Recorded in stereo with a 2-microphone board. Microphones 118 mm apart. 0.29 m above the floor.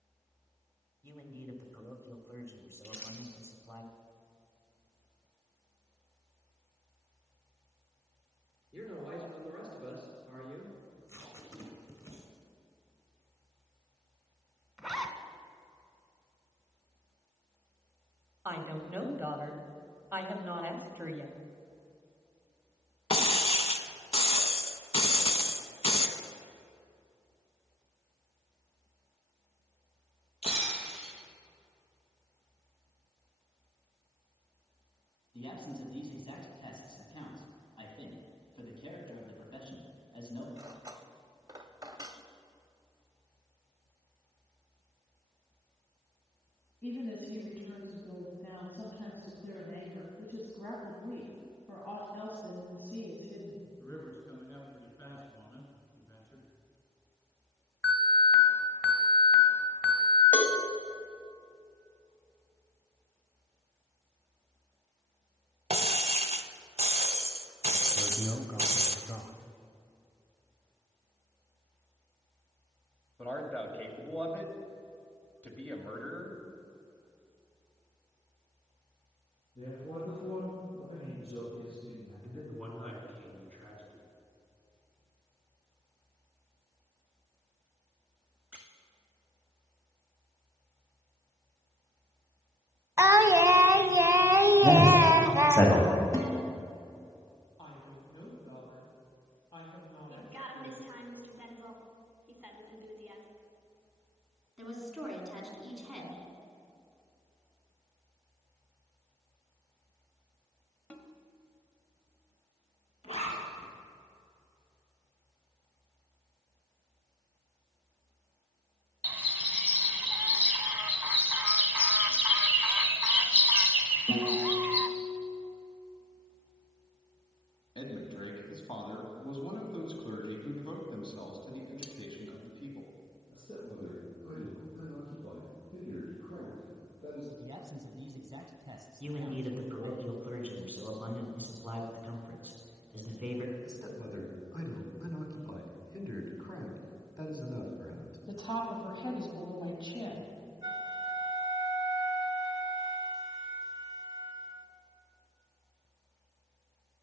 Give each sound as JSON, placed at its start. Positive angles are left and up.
{"t": 1.0, "sound": "a man speaking", "side_deg": 20, "distance_m": 1.4}
{"t": 2.8, "sound": "crumpling", "side_deg": 20, "distance_m": 3.5}
{"t": 8.7, "sound": "a man speaking", "side_deg": -5, "distance_m": 3.5}
{"t": 10.8, "sound": "tape being pulled", "side_deg": 25, "distance_m": 1.8}
{"t": 14.8, "sound": "a zipper", "side_deg": 0, "distance_m": 0.8}
{"t": 18.4, "sound": "a woman speaking", "side_deg": -15, "distance_m": 1.2}
{"t": 23.1, "sound": "breaking glass", "side_deg": 60, "distance_m": 0.6}
{"t": 30.4, "sound": "breaking glass", "side_deg": 65, "distance_m": 2.5}
{"t": 35.3, "sound": "a man speaking", "side_deg": 45, "distance_m": 2.0}
{"t": 40.6, "sound": "cutlery clinking", "side_deg": -35, "distance_m": 0.7}
{"t": 46.8, "sound": "a woman speaking", "side_deg": 15, "distance_m": 1.9}
{"t": 53.8, "sound": "a man speaking", "side_deg": 30, "distance_m": 4.5}
{"t": 57.8, "sound": "an alarm", "side_deg": 5, "distance_m": 2.0}
{"t": 60.3, "sound": "a cowbell", "side_deg": 15, "distance_m": 1.2}
{"t": 65.7, "sound": "breaking glass", "side_deg": -65, "distance_m": 0.6}
{"t": 68.0, "sound": "a man speaking", "side_deg": 20, "distance_m": 0.9}
{"t": 73.2, "sound": "a man speaking", "side_deg": 15, "distance_m": 1.6}
{"t": 79.5, "sound": "a man speaking", "side_deg": 65, "distance_m": 3.5}
{"t": 82.2, "sound": "a man speaking", "side_deg": 10, "distance_m": 3.0}
{"t": 88.5, "sound": "a squeak", "side_deg": -10, "distance_m": 1.5}
{"t": 93.0, "sound": "singing", "side_deg": -25, "distance_m": 0.6}
{"t": 94.6, "sound": "a man speaking", "side_deg": 25, "distance_m": 2.0}
{"t": 96.1, "sound": "a snare drum", "side_deg": 30, "distance_m": 2.0}
{"t": 97.6, "sound": "a woman speaking", "side_deg": 50, "distance_m": 1.9}
{"t": 100.1, "sound": "a woman speaking", "side_deg": -15, "distance_m": 2.0}
{"t": 104.6, "sound": "a woman speaking", "side_deg": 0, "distance_m": 3.0}
{"t": 110.9, "sound": "a snare drum", "side_deg": 15, "distance_m": 1.2}
{"t": 113.0, "sound": "a zipper", "side_deg": 70, "distance_m": 2.5}
{"t": 119.0, "sound": "a bird", "side_deg": -15, "distance_m": 0.8}
{"t": 124.1, "sound": "a guitar", "side_deg": 65, "distance_m": 2.5}
{"t": 127.8, "sound": "a man speaking", "side_deg": 50, "distance_m": 1.9}
{"t": 131.8, "sound": "cutlery clinking", "side_deg": 50, "distance_m": 0.7}
{"t": 133.3, "sound": "a man speaking", "side_deg": 45, "distance_m": 4.5}
{"t": 137.4, "sound": "a man speaking", "side_deg": -35, "distance_m": 1.1}
{"t": 139.0, "sound": "a man speaking", "side_deg": -10, "distance_m": 2.5}
{"t": 143.6, "sound": "a man speaking", "side_deg": 35, "distance_m": 2.0}
{"t": 148.3, "sound": "a woman speaking", "side_deg": 40, "distance_m": 2.0}
{"t": 150.6, "sound": "a flute", "side_deg": -40, "distance_m": 1.3}